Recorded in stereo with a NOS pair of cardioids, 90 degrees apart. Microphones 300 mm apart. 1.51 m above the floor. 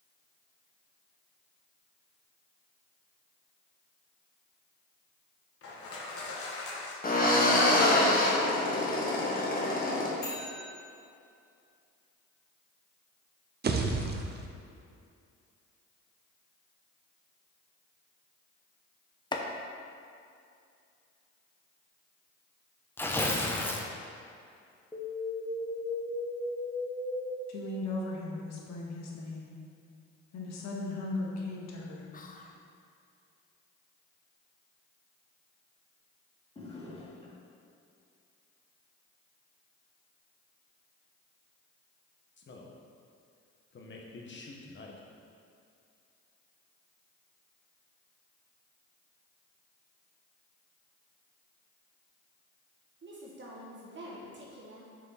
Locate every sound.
5.6 s crushing: 50° left, 1.5 m
7.0 s a drill: 30° left, 1.6 m
10.2 s a bell: 35° left, 2.5 m
13.6 s a pop: 35° right, 0.6 m
19.3 s chopping: 15° left, 0.7 m
23.0 s tearing paper: 5° left, 0.8 m
24.9 s an alarm: 10° left, 1.3 m
27.5 s a woman speaking: 70° left, 1.5 m
32.1 s whispering: 30° left, 1.0 m
36.5 s a drawer: 20° left, 1.9 m
42.4 s a man speaking: 40° left, 1.4 m
53.0 s a woman speaking: 40° right, 1.5 m